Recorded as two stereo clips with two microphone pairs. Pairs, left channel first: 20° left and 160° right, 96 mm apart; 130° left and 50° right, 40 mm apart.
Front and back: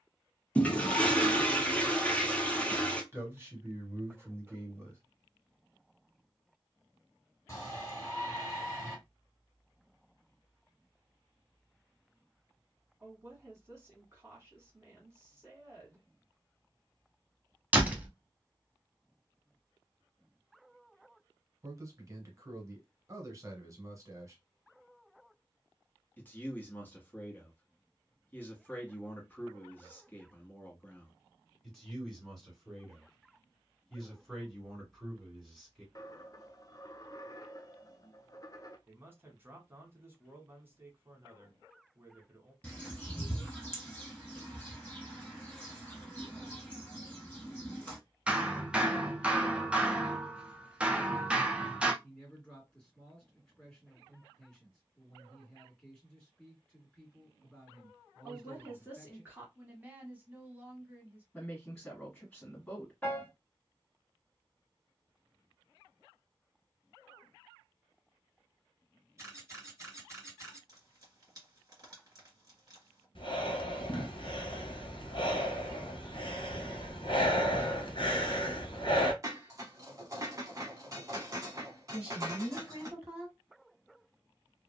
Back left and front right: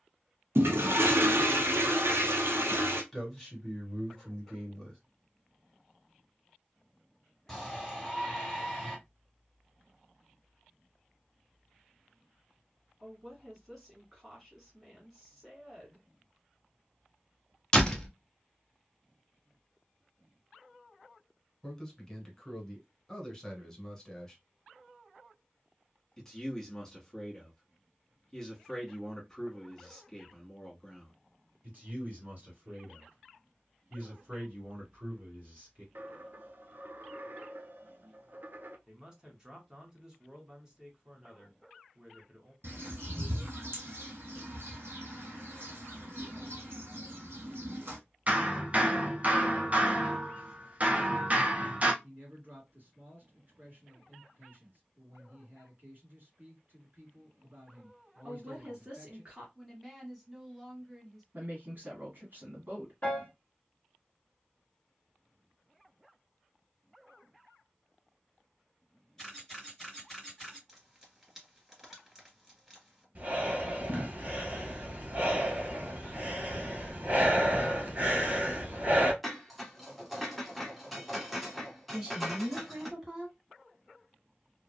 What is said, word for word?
Doves should be removed from the game list. Oh, what has this incautious man said? Porthos began to curl the other side of his mustache. It's you he's most afraid of. He is afraid you won't approve of his escape on moral ground. It's you he's most afraid of. He is afraid you won't approve of his escape. They must have dropped onto this world by mistake for another, where they could only... He never dropped the smallest expression of impatience, but when he had occasion to speak to the people about him... Oh, what has this inco... When a man is no longer in his... By making several trips in the boat. Was she in it, Grandpapa?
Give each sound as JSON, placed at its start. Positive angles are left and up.
{"t": 0.6, "sound": "a toilet flushing", "azimuth_deg": -60, "distance_m": 0.7}
{"t": 3.1, "sound": "a man speaking", "azimuth_deg": -155, "distance_m": 1.7}
{"t": 7.5, "sound": "a shout", "azimuth_deg": 55, "distance_m": 2.0}
{"t": 13.0, "sound": "a woman speaking", "azimuth_deg": -125, "distance_m": 1.8}
{"t": 17.7, "sound": "a door slam", "azimuth_deg": 165, "distance_m": 0.7}
{"t": 21.6, "sound": "a man speaking", "azimuth_deg": -160, "distance_m": 1.1}
{"t": 26.2, "sound": "a man speaking", "azimuth_deg": 70, "distance_m": 1.2}
{"t": 31.6, "sound": "a man speaking", "azimuth_deg": -70, "distance_m": 2.0}
{"t": 36.0, "sound": "a dropped coin", "azimuth_deg": -25, "distance_m": 0.5}
{"t": 38.9, "sound": "a man speaking", "azimuth_deg": -110, "distance_m": 1.2}
{"t": 42.6, "sound": "a bird", "azimuth_deg": -60, "distance_m": 1.5}
{"t": 48.3, "sound": "hammering", "azimuth_deg": -85, "distance_m": 0.9}
{"t": 52.0, "sound": "a man speaking", "azimuth_deg": -65, "distance_m": 2.0}
{"t": 58.2, "sound": "a woman speaking", "azimuth_deg": -100, "distance_m": 1.8}
{"t": 59.5, "sound": "a woman speaking", "azimuth_deg": -135, "distance_m": 1.0}
{"t": 61.3, "sound": "a woman speaking", "azimuth_deg": -60, "distance_m": 1.8}
{"t": 63.0, "sound": "a piano", "azimuth_deg": 85, "distance_m": 1.0}
{"t": 69.2, "sound": "a camera shutter", "azimuth_deg": -155, "distance_m": 1.8}
{"t": 70.7, "sound": "frying", "azimuth_deg": -125, "distance_m": 2.0}
{"t": 73.2, "sound": "breathing", "azimuth_deg": 0, "distance_m": 1.0}
{"t": 79.2, "sound": "dishes clattering", "azimuth_deg": -135, "distance_m": 0.9}
{"t": 81.9, "sound": "a woman speaking", "azimuth_deg": -105, "distance_m": 1.7}